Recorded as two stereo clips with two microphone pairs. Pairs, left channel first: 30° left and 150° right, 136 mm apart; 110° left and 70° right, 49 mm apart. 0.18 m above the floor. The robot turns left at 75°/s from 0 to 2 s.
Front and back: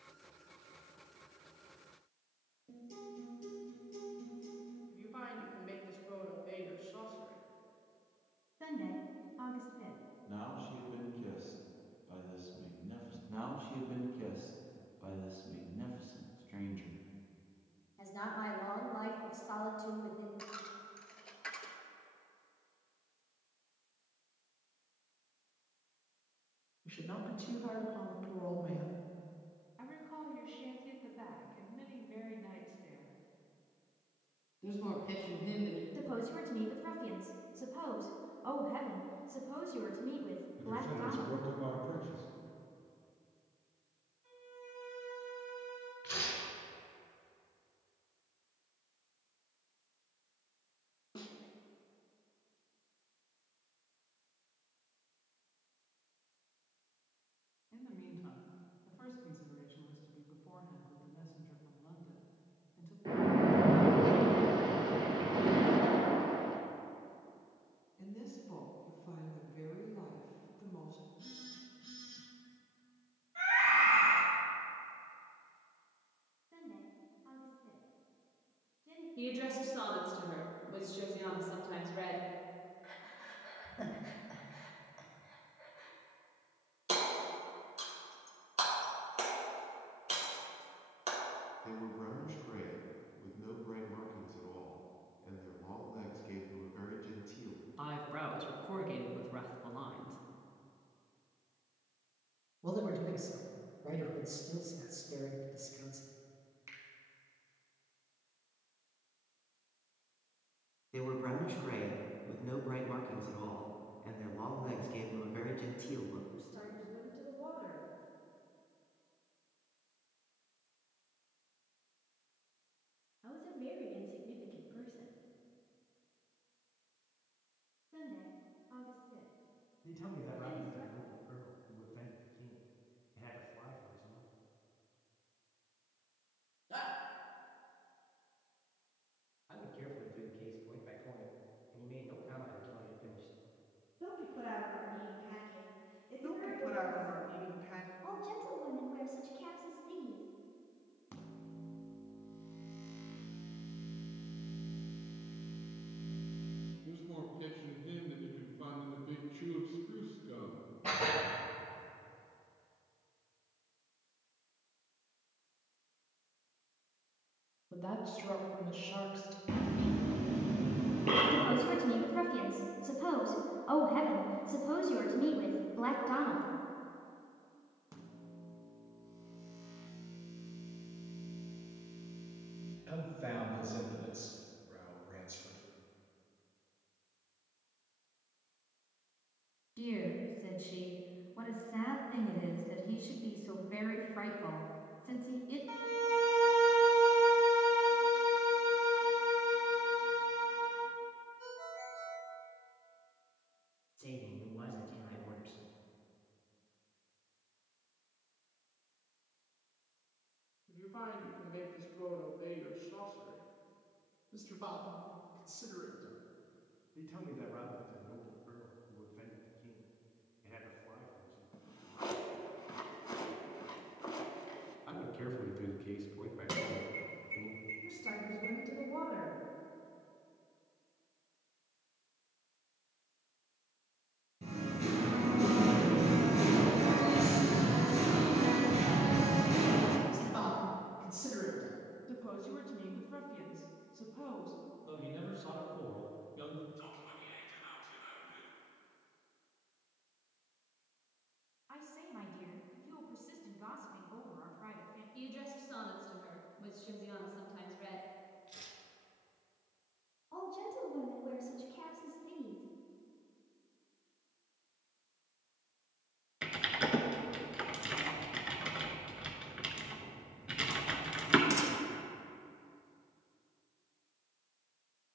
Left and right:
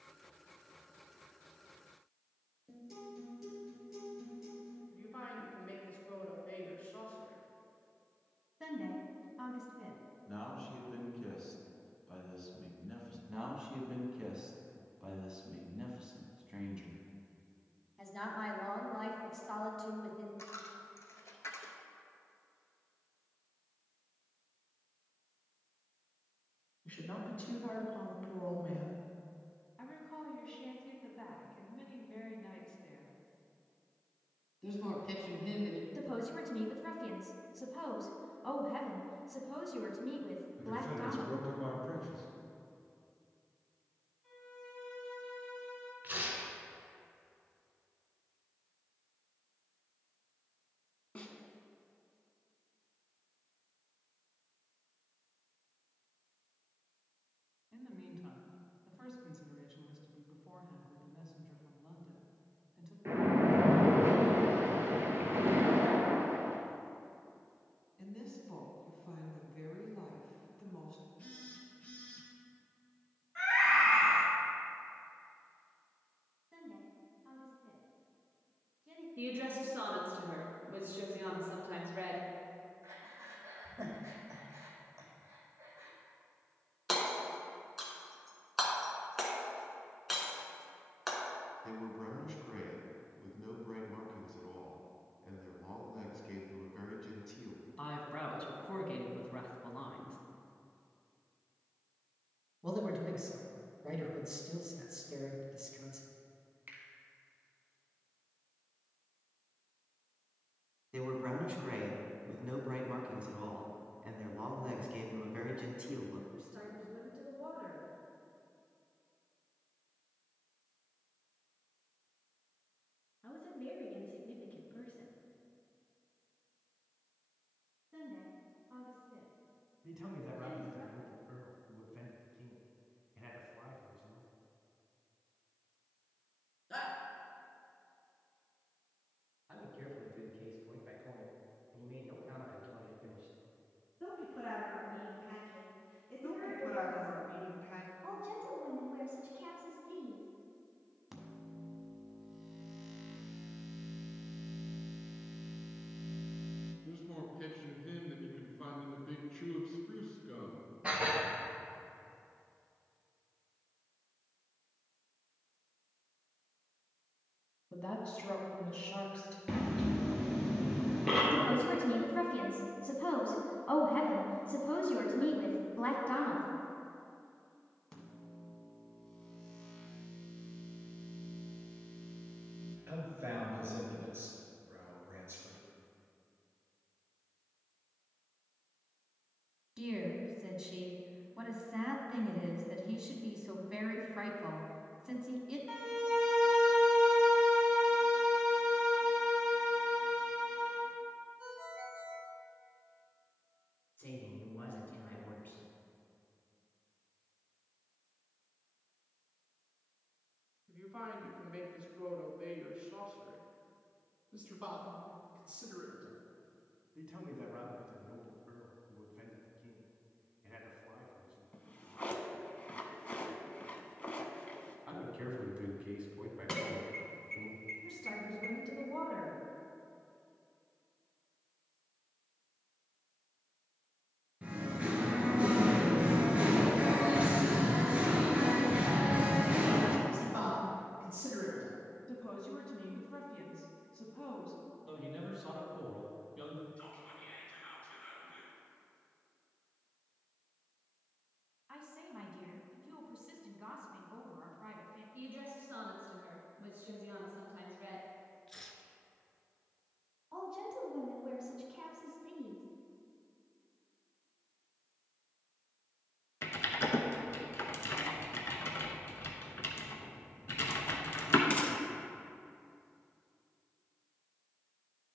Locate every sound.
2.7 s a guitar: 150° right, 2.5 m
4.9 s a woman speaking: 115° left, 1.5 m
8.6 s a woman speaking: 130° right, 1.4 m
10.3 s a man speaking: 170° right, 1.8 m
13.3 s a man speaking: 105° right, 1.2 m
18.0 s a woman speaking: 35° left, 1.1 m
20.4 s a dropped coin: 110° left, 0.7 m
26.9 s a woman speaking: 95° left, 1.3 m
29.8 s a woman speaking: 145° left, 1.4 m
34.6 s a man speaking: 50° left, 1.5 m
36.0 s a woman speaking: 160° right, 1.0 m
40.6 s a man speaking: 155° right, 1.7 m
44.2 s a violin: 170° right, 2 m
46.0 s tearing paper: 40° right, 1.3 m
51.1 s a snare drum: 65° left, 0.8 m
57.7 s a woman speaking: 15° right, 1.1 m
63.0 s a splash: 100° right, 1.0 m
68.0 s a woman speaking: 60° left, 1.6 m
71.2 s a phone buzzing: 65° left, 1.4 m
73.3 s a scream: 170° right, 2.5 m
76.5 s a woman speaking: 120° right, 1.1 m
79.2 s a woman speaking: 95° right, 2 m
82.8 s breathing: 60° right, 1.8 m
86.9 s hammering: 155° right, 1.3 m
91.6 s a man speaking: 35° left, 1.4 m
97.8 s a woman speaking: 135° left, 1.1 m
102.6 s a man speaking: 125° right, 1.3 m
106.7 s a finger snap: 100° right, 1.3 m
110.9 s a man speaking: 40° right, 1.2 m
116.3 s a woman speaking: 135° right, 1.9 m
123.2 s a woman speaking: 155° left, 2 m
127.9 s a woman speaking: 100° right, 1.4 m
129.8 s a man speaking: straight ahead, 1.7 m
136.7 s a shout: 165° right, 2.5 m
139.5 s a man speaking: 60° right, 1.6 m
144.0 s a woman speaking: 175° right, 2.5 m
146.2 s a woman speaking: 130° left, 1.8 m
148.0 s a woman speaking: 65° right, 1.5 m
151.1 s a microwave: 5° right, 0.9 m
156.8 s a man speaking: 175° right, 1.8 m
160.8 s dishes clattering: 130° right, 2.5 m
167.7 s a woman speaking: 115° left, 1.1 m
169.5 s breathing: 160° right, 1.9 m
171.3 s a woman speaking: 105° left, 1.1 m
177.9 s a microwave: 165° left, 1.4 m
182.9 s a man speaking: 85° right, 2.5 m
189.8 s a woman speaking: 25° right, 1.0 m
195.7 s a violin: 125° right, 0.9 m
201.4 s a ringtone: 130° right, 2.5 m
204.0 s a man speaking: 100° left, 1.9 m
210.7 s a woman speaking: 15° right, 1.3 m
214.3 s a man speaking: 110° right, 1.8 m
216.9 s a man speaking: 100° right, 1.3 m
221.5 s a drawer: 75° left, 0.6 m
224.9 s a man speaking: 65° right, 1.2 m
226.5 s an alarm: straight behind, 1.2 m
227.8 s a woman speaking: straight behind, 1.9 m
234.4 s singing: 125° right, 1.0 m
240.1 s a man speaking: 75° right, 1.6 m
242.1 s a woman speaking: 110° left, 1.1 m
244.8 s a man speaking: 145° right, 1.6 m
246.8 s whispering: 75° left, 1.8 m
251.7 s a woman speaking: 110° right, 1.2 m
255.1 s a woman speaking: 55° right, 2 m
258.5 s tearing paper: 170° right, 0.7 m
260.3 s a woman speaking: 15° right, 1.5 m
266.4 s typing on a keyboard: 130° left, 0.7 m
271.5 s a gunshot: 155° left, 0.6 m